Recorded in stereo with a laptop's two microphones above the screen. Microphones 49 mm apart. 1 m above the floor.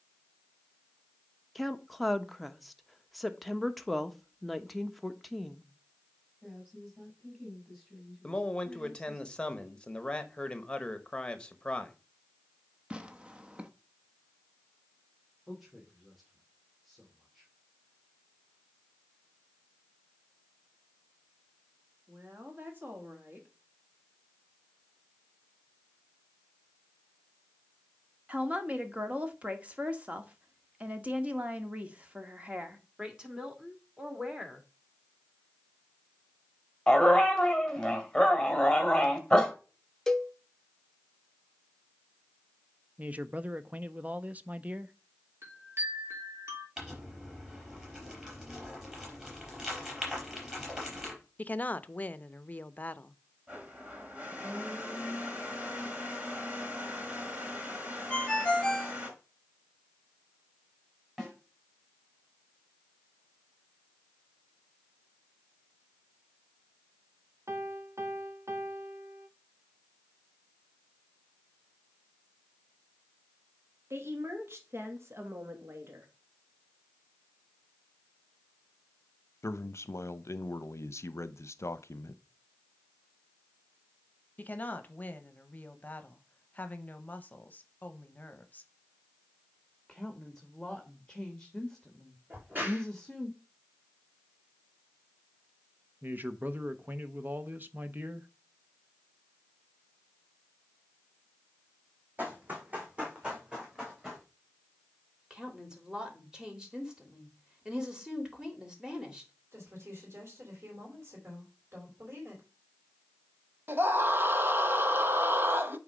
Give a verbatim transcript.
Camp Cloudcrest, September twelfth, nineteen fourteen. Perhaps he was not thinking of the stranger. The mole went to attend the summons, and the rat heard him utter a cry of surprise. Filtrators estimate so much. Well, that's all right. Helma made a girdle of brakes for herself and a dandelion wreath for her hair. Right to Milton, or where? Is your brother acquainted with all this, my dear? He cannot win in a real battle. They emerged thence a moment later. Durham smiled inwardly as he read this document. He cannot win in a real battle, having no muscles, only nerves. The countenance of Lawton changed instantly. He's assumed. Is your brother acquainted with all this, my dear? Countenance of Lawton changed instantly, and his assumed quaintness vanished. Just what you suggested a few moments ago. Don't believe it.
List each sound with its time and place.
1.6 s a woman speaking: centre (ahead or behind), 1.1 m
6.4 s a woman speaking: 10° right (ahead or behind), 4 m
8.2 s a man speaking: 20° left (ahead or behind), 0.9 m
12.9 s tearing paper: 20° right (ahead or behind), 1.0 m
15.5 s a man speaking: centre (ahead or behind), 4 m
22.1 s a woman speaking: 45° right (ahead or behind), 2.5 m
28.3 s a woman speaking: 30° right (ahead or behind), 1.7 m
33.0 s a woman speaking: 15° right (ahead or behind), 2.5 m
36.9 s a dog barking: 15° left (ahead or behind), 1.9 m
40.1 s a cowbell: 10° left (ahead or behind), 0.8 m
43.0 s a man speaking: 35° right (ahead or behind), 0.5 m
45.4 s a chime: 55° right (ahead or behind), 3 m
46.8 s crumpling: 15° right (ahead or behind), 4.5 m
51.4 s a woman speaking: 30° left (ahead or behind), 0.7 m
53.5 s a blender: 25° right (ahead or behind), 4 m
58.1 s a ringtone: 20° left (ahead or behind), 1.0 m
61.2 s a snare drum: 10° right (ahead or behind), 4.5 m
67.5 s a piano: 70° right (ahead or behind), 0.7 m
73.9 s a woman speaking: 60° right (ahead or behind), 1.9 m
79.4 s a man speaking: 65° left (ahead or behind), 0.7 m
84.4 s a woman speaking: 30° left (ahead or behind), 1.0 m
89.9 s a woman speaking: 5° left (ahead or behind), 1.7 m
92.3 s a crack: 35° right (ahead or behind), 3.5 m
96.0 s a man speaking: 40° right (ahead or behind), 0.9 m
102.2 s running footsteps: 35° right (ahead or behind), 2.5 m; by 104.2 s 15° right (ahead or behind), 4.5 m
105.3 s a woman speaking: 15° right (ahead or behind), 3.5 m
109.5 s a woman speaking: 55° right (ahead or behind), 3.5 m
113.7 s a scream: 50° right (ahead or behind), 1.2 m